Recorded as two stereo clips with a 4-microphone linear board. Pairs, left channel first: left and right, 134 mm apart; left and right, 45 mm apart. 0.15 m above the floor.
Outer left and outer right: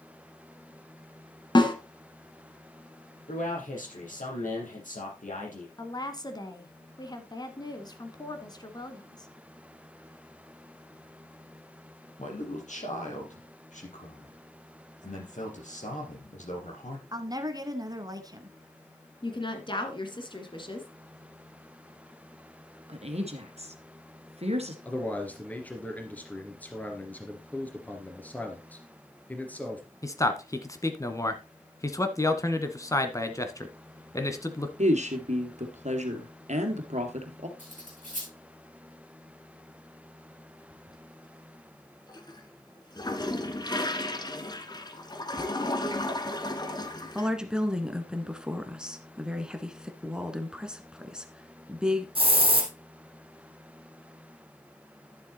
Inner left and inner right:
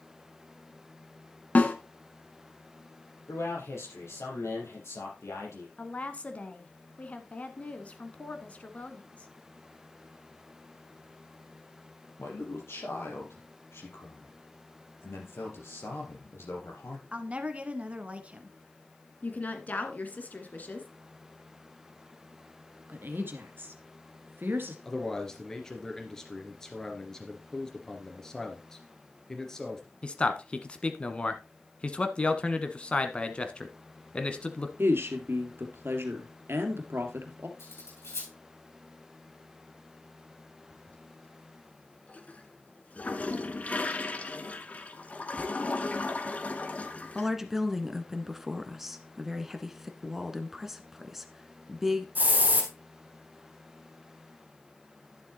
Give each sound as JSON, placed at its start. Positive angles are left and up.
{"t": 1.6, "sound": "a snare drum", "side_deg": 35, "distance_m": 1.5}
{"t": 3.3, "sound": "a man speaking", "side_deg": 75, "distance_m": 5.0}
{"t": 5.8, "sound": "a woman speaking", "side_deg": 30, "distance_m": 1.1}
{"t": 12.2, "sound": "a man speaking", "side_deg": 65, "distance_m": 4.5}
{"t": 17.1, "sound": "a woman speaking", "side_deg": -30, "distance_m": 1.2}
{"t": 19.2, "sound": "a woman speaking", "side_deg": 35, "distance_m": 1.8}
{"t": 22.9, "sound": "a woman speaking", "side_deg": -50, "distance_m": 2.0}
{"t": 24.9, "sound": "a man speaking", "side_deg": 10, "distance_m": 2.5}
{"t": 30.0, "sound": "a man speaking", "side_deg": 25, "distance_m": 1.2}
{"t": 34.8, "sound": "a woman speaking", "side_deg": -60, "distance_m": 2.0}
{"t": 37.6, "sound": "cutlery clinking", "side_deg": 75, "distance_m": 7.5}
{"t": 40.7, "sound": "a toilet flushing", "side_deg": 30, "distance_m": 1.1}
{"t": 47.1, "sound": "a woman speaking", "side_deg": -5, "distance_m": 1.3}
{"t": 52.1, "sound": "a hiss", "side_deg": -40, "distance_m": 3.5}